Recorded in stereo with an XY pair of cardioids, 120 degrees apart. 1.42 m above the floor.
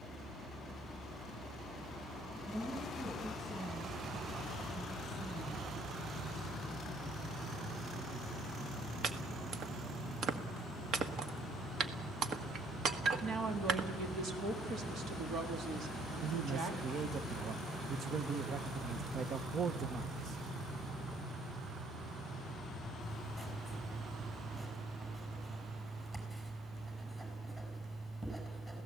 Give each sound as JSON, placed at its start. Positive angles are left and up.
{"t": 2.5, "sound": "a woman speaking", "azimuth_deg": -5, "distance_m": 9.5}
{"t": 9.0, "sound": "chopping", "azimuth_deg": -55, "distance_m": 1.6}
{"t": 13.2, "sound": "a woman speaking", "azimuth_deg": -60, "distance_m": 3.5}
{"t": 16.2, "sound": "a man speaking", "azimuth_deg": -45, "distance_m": 1.1}
{"t": 23.0, "sound": "writing", "azimuth_deg": -15, "distance_m": 5.5}